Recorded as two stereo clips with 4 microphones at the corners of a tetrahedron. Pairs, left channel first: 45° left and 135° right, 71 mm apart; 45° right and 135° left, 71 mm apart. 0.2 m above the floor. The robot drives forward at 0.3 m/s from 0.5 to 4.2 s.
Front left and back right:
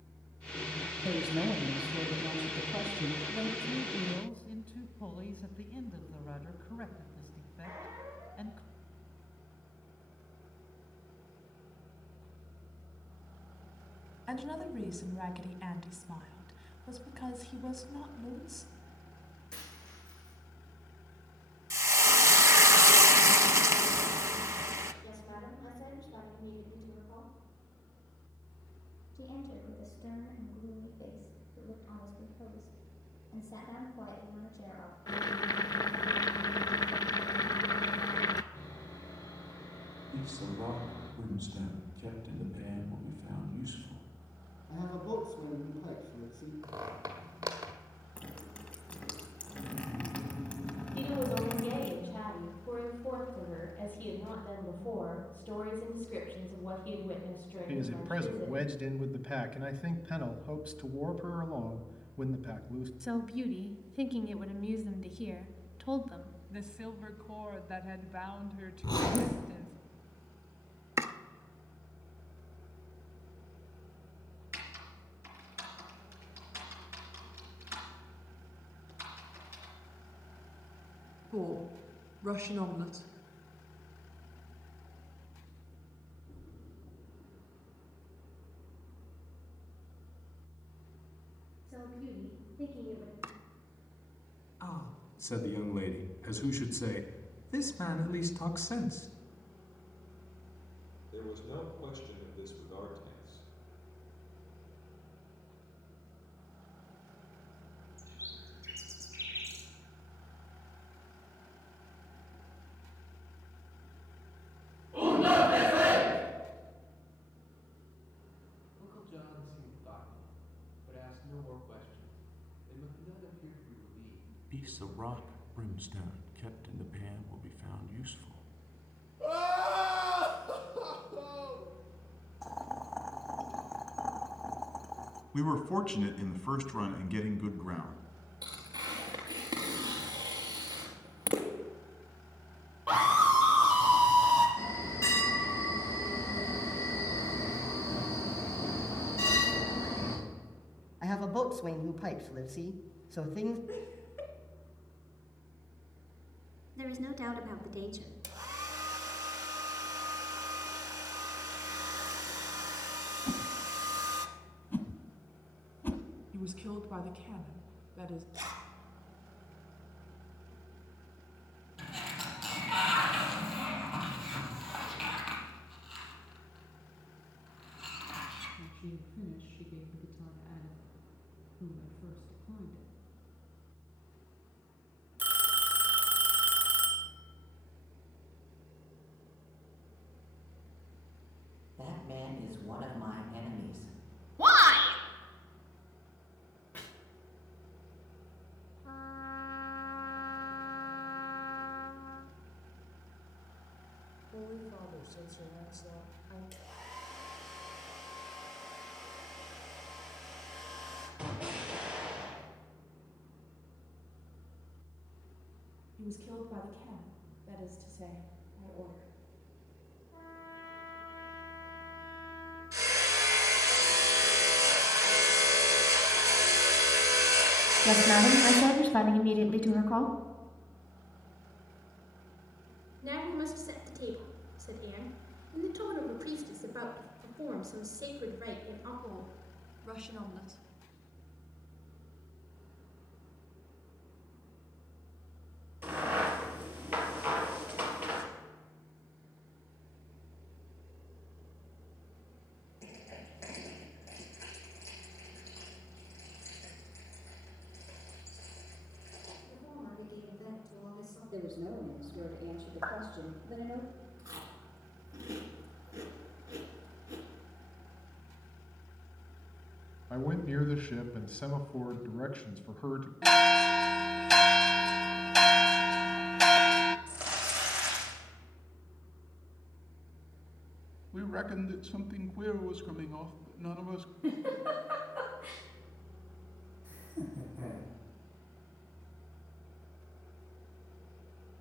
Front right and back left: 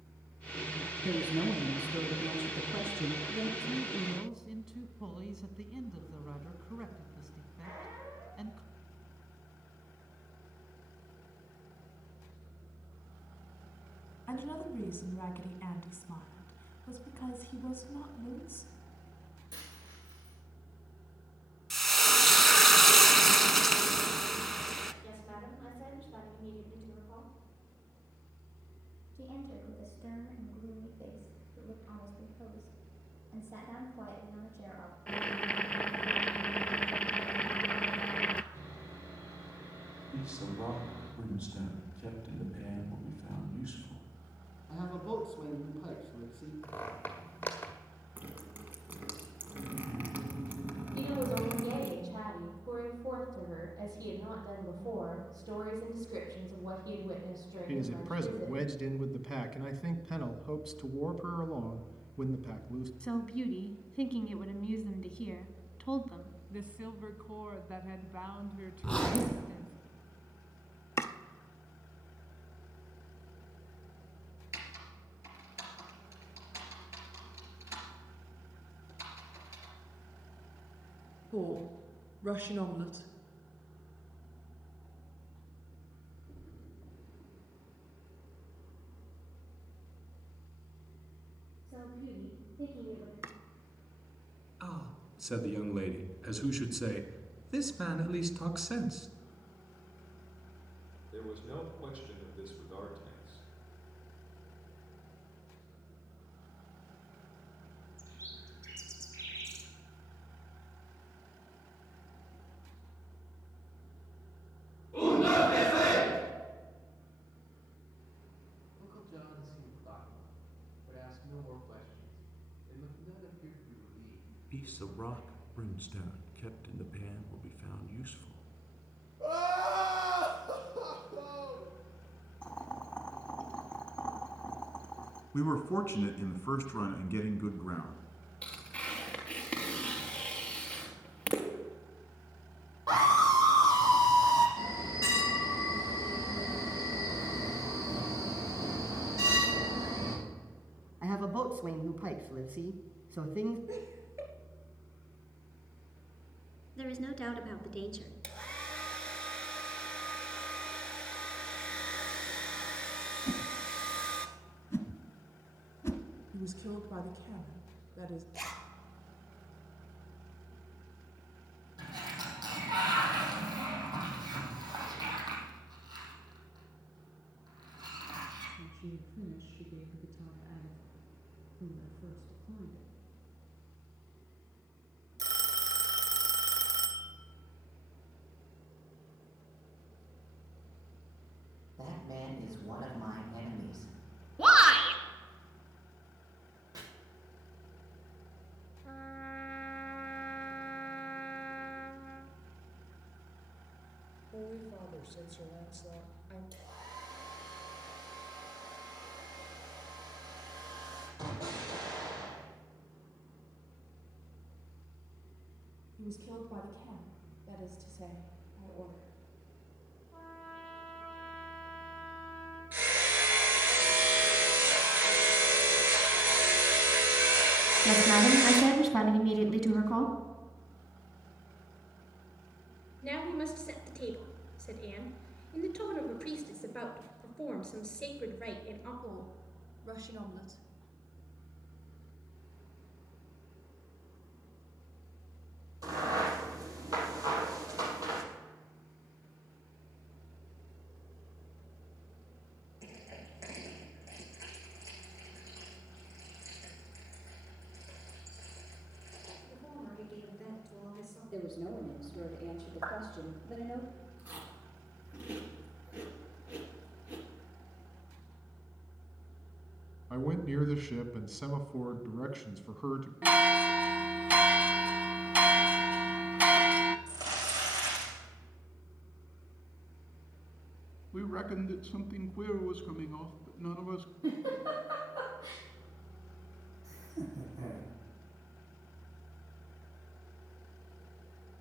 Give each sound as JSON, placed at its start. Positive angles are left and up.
{"t": 1.1, "sound": "a woman speaking", "azimuth_deg": 160, "distance_m": 1.0}
{"t": 3.6, "sound": "a man speaking", "azimuth_deg": 45, "distance_m": 1.1}
{"t": 7.6, "sound": "a squeak", "azimuth_deg": -175, "distance_m": 5.0}
{"t": 14.3, "sound": "a woman speaking", "azimuth_deg": -45, "distance_m": 1.6}
{"t": 19.5, "sound": "a dropped coin", "azimuth_deg": 120, "distance_m": 7.0}
{"t": 21.7, "sound": "frying", "azimuth_deg": -130, "distance_m": 0.8}
{"t": 25.0, "sound": "a woman speaking", "azimuth_deg": 60, "distance_m": 5.5}
{"t": 29.1, "sound": "a woman speaking", "azimuth_deg": 80, "distance_m": 6.5}
{"t": 35.1, "sound": "boiling", "azimuth_deg": 30, "distance_m": 0.5}
{"t": 38.5, "sound": "sawing", "azimuth_deg": 90, "distance_m": 5.5}
{"t": 40.1, "sound": "a man speaking", "azimuth_deg": -160, "distance_m": 5.0}
{"t": 44.7, "sound": "a man speaking", "azimuth_deg": 40, "distance_m": 4.5}
{"t": 46.6, "sound": "a squeak", "azimuth_deg": -110, "distance_m": 1.6}
{"t": 48.2, "sound": "dripping", "azimuth_deg": 100, "distance_m": 1.7}
{"t": 51.0, "sound": "a woman speaking", "azimuth_deg": 110, "distance_m": 6.0}
{"t": 57.7, "sound": "a man speaking", "azimuth_deg": -155, "distance_m": 1.1}
{"t": 63.0, "sound": "a woman speaking", "azimuth_deg": -75, "distance_m": 1.0}
{"t": 66.5, "sound": "a woman speaking", "azimuth_deg": 165, "distance_m": 1.0}
{"t": 68.8, "sound": "a zipper", "azimuth_deg": 35, "distance_m": 3.5}
{"t": 71.0, "sound": "chopping", "azimuth_deg": -90, "distance_m": 0.7}
{"t": 74.5, "sound": "typing on a keyboard", "azimuth_deg": 180, "distance_m": 3.5}
{"t": 81.3, "sound": "a woman speaking", "azimuth_deg": -170, "distance_m": 2.0}
{"t": 86.3, "sound": "a splash", "azimuth_deg": 55, "distance_m": 2.5}
{"t": 91.7, "sound": "a woman speaking", "azimuth_deg": 150, "distance_m": 4.0}
{"t": 93.2, "sound": "chopping", "azimuth_deg": 180, "distance_m": 0.8}
{"t": 94.6, "sound": "a man speaking", "azimuth_deg": 55, "distance_m": 1.6}
{"t": 101.1, "sound": "a man speaking", "azimuth_deg": 60, "distance_m": 5.0}
{"t": 108.0, "sound": "a bird", "azimuth_deg": 180, "distance_m": 5.5}
{"t": 114.9, "sound": "a shout", "azimuth_deg": -115, "distance_m": 1.7}
{"t": 118.8, "sound": "a man speaking", "azimuth_deg": 115, "distance_m": 7.0}
{"t": 124.5, "sound": "a man speaking", "azimuth_deg": -90, "distance_m": 1.2}
{"t": 129.2, "sound": "crying", "azimuth_deg": 150, "distance_m": 2.5}
{"t": 132.4, "sound": "boiling", "azimuth_deg": -50, "distance_m": 1.0}
{"t": 135.3, "sound": "a man speaking", "azimuth_deg": -30, "distance_m": 1.5}
{"t": 138.4, "sound": "tearing paper", "azimuth_deg": -120, "distance_m": 4.5}
{"t": 142.9, "sound": "a scream", "azimuth_deg": 160, "distance_m": 7.5}
{"t": 144.6, "sound": "a bell", "azimuth_deg": 95, "distance_m": 9.5}
{"t": 151.0, "sound": "a man speaking", "azimuth_deg": 130, "distance_m": 1.1}
{"t": 153.7, "sound": "laughter", "azimuth_deg": 95, "distance_m": 2.5}
{"t": 156.8, "sound": "a woman speaking", "azimuth_deg": -120, "distance_m": 1.7}
{"t": 158.2, "sound": "a hair dryer", "azimuth_deg": -115, "distance_m": 1.1}
{"t": 163.3, "sound": "a whoosh", "azimuth_deg": -5, "distance_m": 1.4}
{"t": 166.3, "sound": "a woman speaking", "azimuth_deg": 160, "distance_m": 1.8}
{"t": 168.3, "sound": "a zipper", "azimuth_deg": -130, "distance_m": 2.5}
{"t": 171.8, "sound": "a sliding door", "azimuth_deg": 140, "distance_m": 4.0}
{"t": 178.6, "sound": "a woman speaking", "azimuth_deg": 105, "distance_m": 2.5}
{"t": 185.2, "sound": "a phone ringing", "azimuth_deg": 165, "distance_m": 1.4}
{"t": 191.8, "sound": "a man speaking", "azimuth_deg": 170, "distance_m": 7.5}
{"t": 194.4, "sound": "a shout", "azimuth_deg": -150, "distance_m": 2.0}
{"t": 196.7, "sound": "chopping", "azimuth_deg": 105, "distance_m": 6.5}
{"t": 198.8, "sound": "a trumpet", "azimuth_deg": 30, "distance_m": 0.5}
{"t": 204.3, "sound": "a woman speaking", "azimuth_deg": 40, "distance_m": 2.5}
{"t": 206.5, "sound": "a hair dryer", "azimuth_deg": 130, "distance_m": 4.5}
{"t": 211.2, "sound": "an explosion", "azimuth_deg": 155, "distance_m": 3.5}
{"t": 216.0, "sound": "a woman speaking", "azimuth_deg": 180, "distance_m": 4.0}
{"t": 220.1, "sound": "a trumpet", "azimuth_deg": 40, "distance_m": 3.5}
{"t": 222.7, "sound": "hammering", "azimuth_deg": -165, "distance_m": 3.0}
{"t": 227.8, "sound": "a woman speaking", "azimuth_deg": 55, "distance_m": 1.7}
{"t": 233.0, "sound": "a woman speaking", "azimuth_deg": -120, "distance_m": 2.5}
{"t": 239.0, "sound": "a woman speaking", "azimuth_deg": 145, "distance_m": 2.0}
{"t": 245.8, "sound": "a crack", "azimuth_deg": 165, "distance_m": 3.5}
{"t": 252.8, "sound": "crushing", "azimuth_deg": 95, "distance_m": 9.0}
{"t": 259.4, "sound": "a woman speaking", "azimuth_deg": 50, "distance_m": 3.5}
{"t": 261.3, "sound": "a woman speaking", "azimuth_deg": -135, "distance_m": 3.5}
{"t": 262.8, "sound": "a clap", "azimuth_deg": 170, "distance_m": 8.5}
{"t": 264.2, "sound": "chewing", "azimuth_deg": -160, "distance_m": 4.0}
{"t": 270.1, "sound": "a man speaking", "azimuth_deg": 50, "distance_m": 1.0}
{"t": 273.2, "sound": "a bell", "azimuth_deg": 125, "distance_m": 0.7}
{"t": 277.1, "sound": "crumpling", "azimuth_deg": 155, "distance_m": 8.5}
{"t": 281.1, "sound": "a man speaking", "azimuth_deg": -80, "distance_m": 1.1}
{"t": 284.2, "sound": "a giggle", "azimuth_deg": 155, "distance_m": 8.5}
{"t": 286.8, "sound": "laughter", "azimuth_deg": 170, "distance_m": 9.0}